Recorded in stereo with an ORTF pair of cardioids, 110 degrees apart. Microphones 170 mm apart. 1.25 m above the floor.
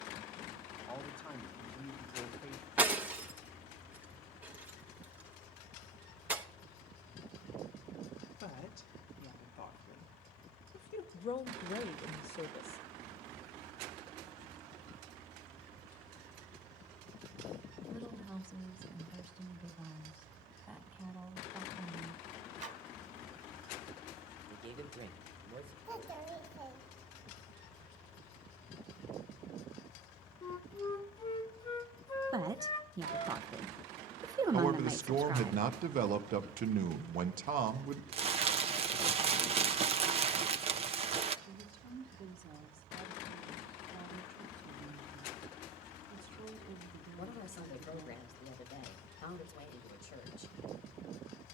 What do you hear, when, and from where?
0.9 s a man speaking: 10° left, 1.0 m
2.8 s breaking glass: 10° right, 1.0 m
8.4 s a woman speaking: 65° left, 1.2 m
11.1 s a woman speaking: 35° left, 0.6 m
17.9 s a woman speaking: 10° right, 1.8 m
22.6 s a clap: 45° right, 1.3 m
24.5 s a man speaking: 30° right, 0.7 m
25.9 s a child speaking: 20° right, 1.7 m
30.4 s a flute: 25° left, 1.1 m
32.3 s a woman speaking: 20° right, 0.7 m
34.5 s a man speaking: 55° right, 0.8 m
38.1 s crumpling: 35° right, 0.7 m
41.5 s a woman speaking: 60° right, 1.1 m
47.2 s a woman speaking: 65° left, 1.5 m